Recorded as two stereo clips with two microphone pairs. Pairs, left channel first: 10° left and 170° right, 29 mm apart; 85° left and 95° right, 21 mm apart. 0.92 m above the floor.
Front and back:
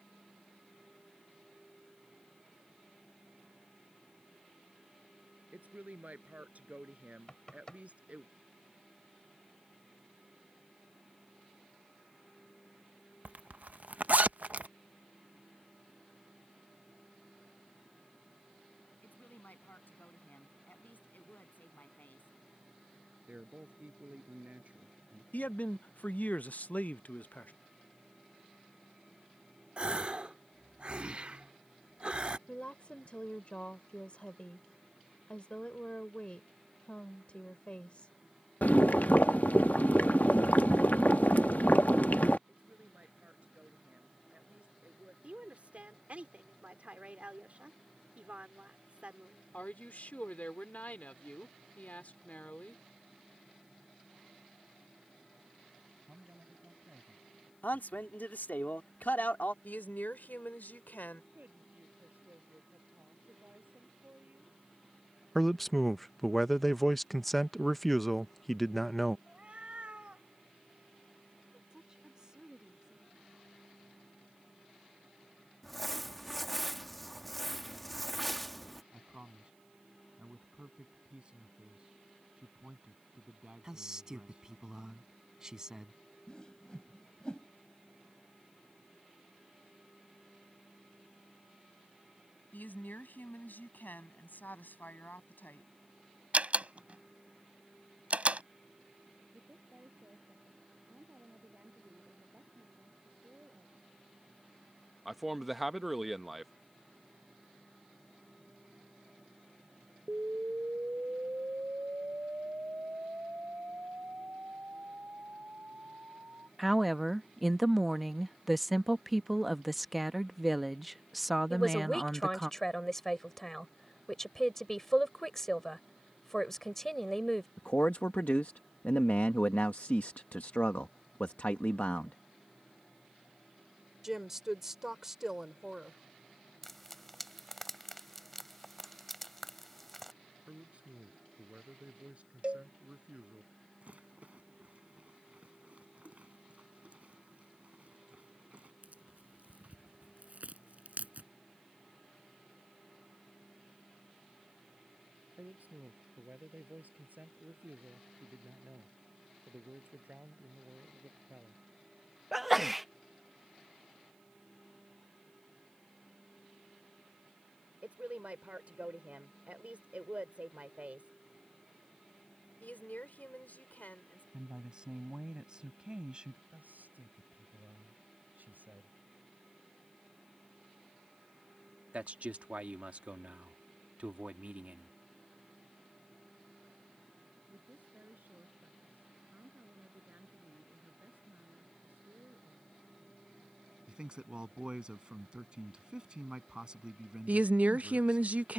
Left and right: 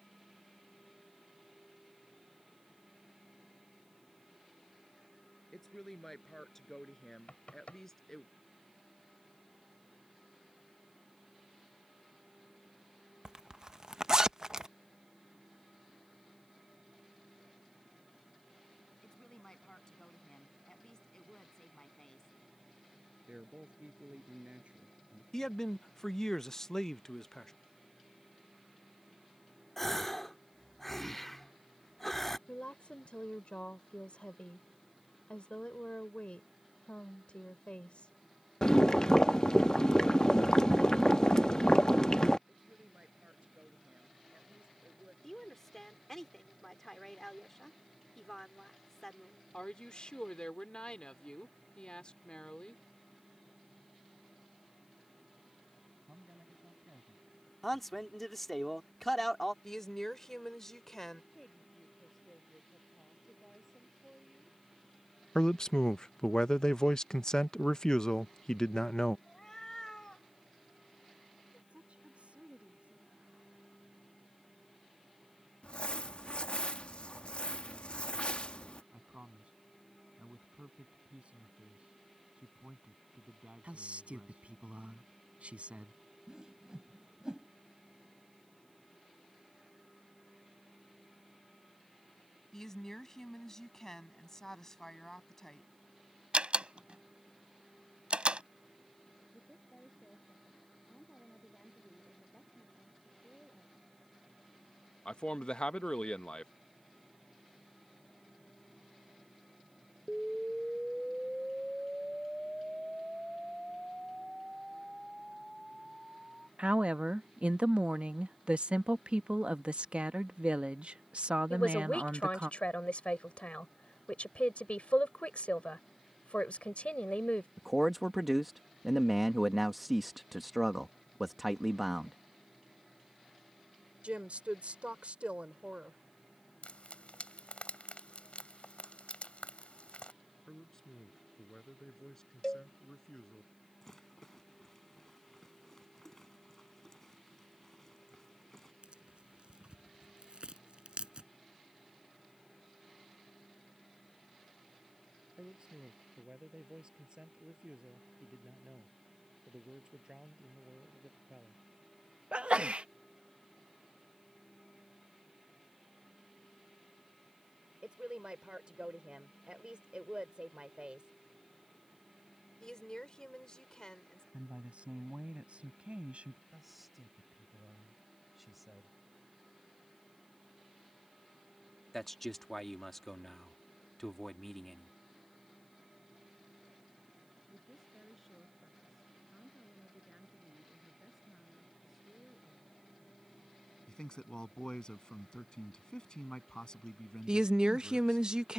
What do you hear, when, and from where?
5.5 s a woman speaking: 160° left; by 8.3 s 150° left
7.3 s knocking: 75° left
13.2 s a zipper: 155° right
19.0 s a woman speaking: 25° left
23.3 s a man speaking: 125° right
25.3 s a man speaking: 25° left
29.8 s a gasp: 160° left
32.5 s a woman speaking: 60° left
38.6 s boiling: 30° left
42.5 s a woman speaking: 120° right
45.2 s a woman speaking: 155° left
49.5 s a woman speaking: 40° left
56.1 s a man speaking: 110° right
57.6 s a man speaking: 5° left
59.6 s a woman speaking: 15° left
61.3 s a woman speaking: 165° left
65.3 s a man speaking: 95° left
69.3 s a cat meowing: 150° left
71.7 s a woman speaking: 100° right
75.6 s crumpling: 100° left
78.9 s a man speaking: 115° right
83.6 s a man speaking: 100° right
86.3 s a whoosh: 50° right
92.5 s a woman speaking: 15° left
96.3 s a door slam: 125° right
99.3 s a woman speaking: 160° left
105.0 s a man speaking: 105° left
110.1 s an explosion: straight behind
116.6 s a woman speaking: 80° right
121.5 s a man speaking: 90° left
127.6 s a man speaking: 10° right
134.0 s a woman speaking: 90° right
136.6 s frying: 95° left
140.5 s a man speaking: 145° left
142.4 s a cowbell: 140° left
143.8 s a rattle: 155° left
148.8 s tearing paper: 135° right
155.4 s a man speaking: 140° right
162.3 s a sneeze: 85° right
167.8 s a woman speaking: 130° right
172.6 s a woman speaking: 30° left
174.3 s a woman speaking: 110° right
176.5 s a man speaking: straight behind
181.9 s a man speaking: 160° left
187.5 s a woman speaking: straight behind
193.9 s a man speaking: 135° left
197.3 s a woman speaking: 140° right